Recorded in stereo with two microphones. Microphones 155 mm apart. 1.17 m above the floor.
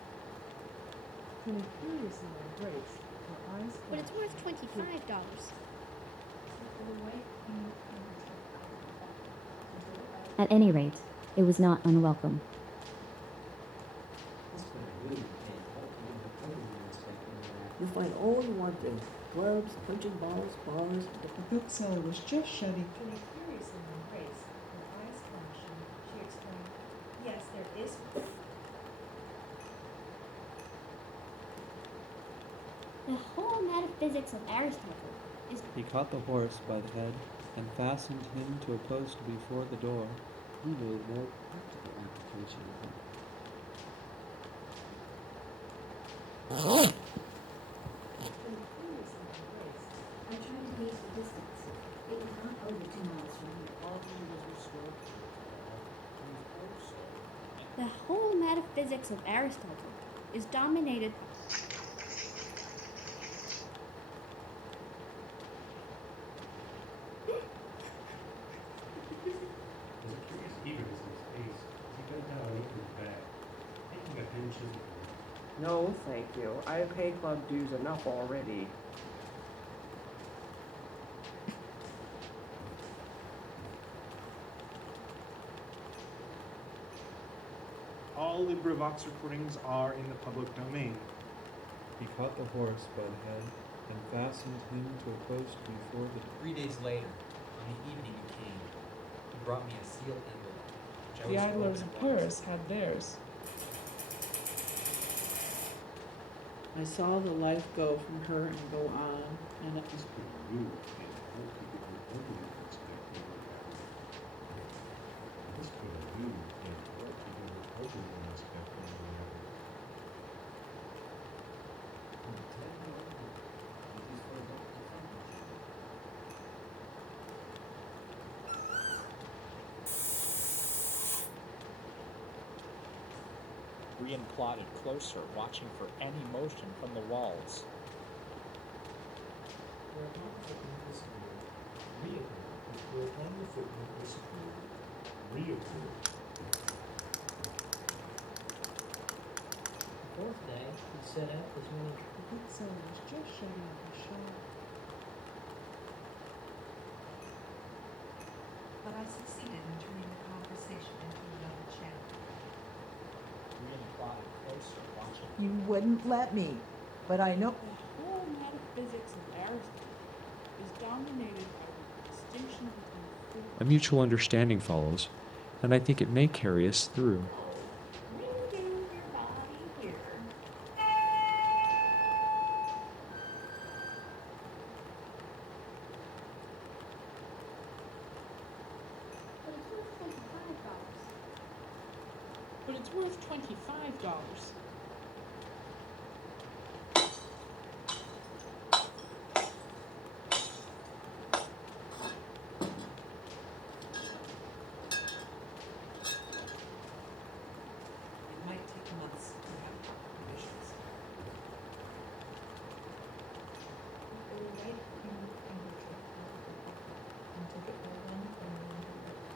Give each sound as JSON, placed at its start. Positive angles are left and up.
{"t": 1.4, "sound": "a woman speaking", "side_deg": -20, "distance_m": 1.3}
{"t": 3.9, "sound": "a woman speaking", "side_deg": -65, "distance_m": 0.7}
{"t": 6.6, "sound": "a woman speaking", "side_deg": 20, "distance_m": 8.5}
{"t": 10.4, "sound": "a woman speaking", "side_deg": -10, "distance_m": 0.5}
{"t": 14.5, "sound": "a man speaking", "side_deg": -20, "distance_m": 4.0}
{"t": 17.8, "sound": "a man speaking", "side_deg": -65, "distance_m": 1.6}
{"t": 21.4, "sound": "a woman speaking", "side_deg": 60, "distance_m": 1.7}
{"t": 22.9, "sound": "a woman speaking", "side_deg": 60, "distance_m": 5.5}
{"t": 28.1, "sound": "a whoosh", "side_deg": -15, "distance_m": 0.8}
{"t": 33.1, "sound": "a woman speaking", "side_deg": 45, "distance_m": 2.0}
{"t": 35.8, "sound": "a man speaking", "side_deg": -50, "distance_m": 0.9}
{"t": 40.6, "sound": "a man speaking", "side_deg": -35, "distance_m": 0.8}
{"t": 46.5, "sound": "a zipper", "side_deg": -35, "distance_m": 0.5}
{"t": 48.4, "sound": "a woman speaking", "side_deg": -40, "distance_m": 3.0}
{"t": 50.3, "sound": "a woman speaking", "side_deg": 25, "distance_m": 10.0}
{"t": 53.8, "sound": "a man speaking", "side_deg": 45, "distance_m": 3.0}
{"t": 57.8, "sound": "a woman speaking", "side_deg": 55, "distance_m": 1.3}
{"t": 61.3, "sound": "scissors", "side_deg": -10, "distance_m": 4.5}
{"t": 67.3, "sound": "a giggle", "side_deg": 65, "distance_m": 3.0}
{"t": 70.0, "sound": "a man speaking", "side_deg": 65, "distance_m": 7.0}
{"t": 75.6, "sound": "a woman speaking", "side_deg": 15, "distance_m": 2.5}
{"t": 81.5, "sound": "a snare drum", "side_deg": 75, "distance_m": 0.6}
{"t": 88.2, "sound": "a man speaking", "side_deg": -5, "distance_m": 2.5}
{"t": 92.0, "sound": "a man speaking", "side_deg": -65, "distance_m": 2.0}
{"t": 96.4, "sound": "a man speaking", "side_deg": 5, "distance_m": 4.0}
{"t": 101.3, "sound": "a woman speaking", "side_deg": 50, "distance_m": 1.4}
{"t": 103.4, "sound": "keys jangling", "side_deg": 70, "distance_m": 3.0}
{"t": 106.8, "sound": "a woman speaking", "side_deg": 60, "distance_m": 1.5}
{"t": 109.9, "sound": "a man speaking", "side_deg": 85, "distance_m": 2.0}
{"t": 115.6, "sound": "a man speaking", "side_deg": -80, "distance_m": 4.0}
{"t": 122.2, "sound": "a man speaking", "side_deg": 30, "distance_m": 6.0}
{"t": 128.5, "sound": "a bird", "side_deg": -55, "distance_m": 0.9}
{"t": 129.9, "sound": "a hiss", "side_deg": 15, "distance_m": 1.7}
{"t": 134.0, "sound": "a man speaking", "side_deg": 45, "distance_m": 0.6}
{"t": 139.9, "sound": "a man speaking", "side_deg": -60, "distance_m": 5.5}
{"t": 142.9, "sound": "a man speaking", "side_deg": -80, "distance_m": 4.0}
{"t": 146.1, "sound": "cutlery clinking", "side_deg": -5, "distance_m": 0.7}
{"t": 150.0, "sound": "a man speaking", "side_deg": 70, "distance_m": 3.5}
{"t": 152.2, "sound": "a woman speaking", "side_deg": 70, "distance_m": 1.5}
{"t": 158.8, "sound": "a woman speaking", "side_deg": 5, "distance_m": 5.0}
{"t": 163.6, "sound": "a man speaking", "side_deg": -30, "distance_m": 6.0}
{"t": 165.4, "sound": "a woman speaking", "side_deg": -20, "distance_m": 1.1}
{"t": 167.6, "sound": "a woman speaking", "side_deg": 50, "distance_m": 1.9}
{"t": 173.6, "sound": "a man speaking", "side_deg": 0, "distance_m": 0.5}
{"t": 177.3, "sound": "a woman speaking", "side_deg": -65, "distance_m": 3.5}
{"t": 180.8, "sound": "a flute", "side_deg": 75, "distance_m": 6.0}
{"t": 183.1, "sound": "a squeak", "side_deg": 35, "distance_m": 2.5}
{"t": 189.5, "sound": "a woman speaking", "side_deg": 35, "distance_m": 3.0}
{"t": 192.7, "sound": "a woman speaking", "side_deg": -45, "distance_m": 1.7}
{"t": 196.9, "sound": "hammering", "side_deg": 5, "distance_m": 2.5}
{"t": 201.9, "sound": "a clink", "side_deg": 30, "distance_m": 1.1}
{"t": 208.3, "sound": "a woman speaking", "side_deg": -50, "distance_m": 5.5}
{"t": 214.1, "sound": "a woman speaking", "side_deg": 75, "distance_m": 4.0}